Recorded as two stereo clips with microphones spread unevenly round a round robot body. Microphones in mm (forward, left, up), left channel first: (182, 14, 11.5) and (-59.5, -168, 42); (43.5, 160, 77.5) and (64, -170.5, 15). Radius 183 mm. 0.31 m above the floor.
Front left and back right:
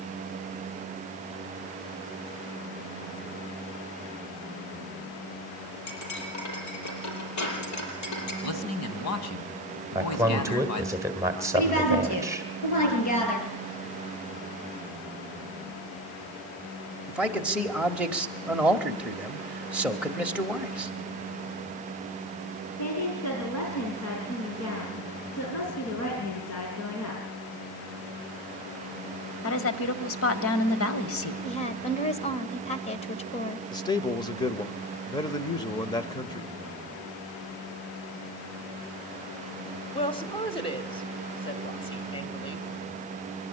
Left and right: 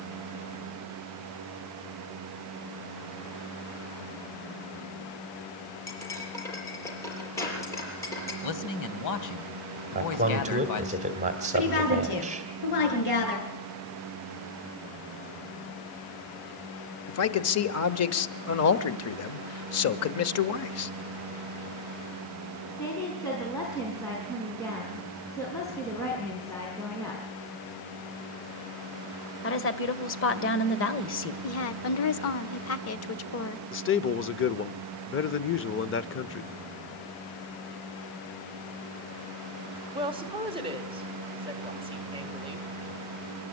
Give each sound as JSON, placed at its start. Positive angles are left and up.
{"t": 5.9, "sound": "cutlery clinking", "azimuth_deg": 10, "distance_m": 6.0}
{"t": 8.4, "sound": "a man speaking", "azimuth_deg": 65, "distance_m": 2.5}
{"t": 9.9, "sound": "a man speaking", "azimuth_deg": -60, "distance_m": 1.8}
{"t": 11.5, "sound": "a woman speaking", "azimuth_deg": 75, "distance_m": 7.5}
{"t": 17.1, "sound": "a man speaking", "azimuth_deg": 125, "distance_m": 1.1}
{"t": 22.8, "sound": "a woman speaking", "azimuth_deg": 10, "distance_m": 4.5}
{"t": 29.4, "sound": "a woman speaking", "azimuth_deg": 40, "distance_m": 1.5}
{"t": 31.4, "sound": "a woman speaking", "azimuth_deg": 80, "distance_m": 1.1}
{"t": 33.7, "sound": "a man speaking", "azimuth_deg": 80, "distance_m": 0.9}
{"t": 39.9, "sound": "a woman speaking", "azimuth_deg": -25, "distance_m": 2.0}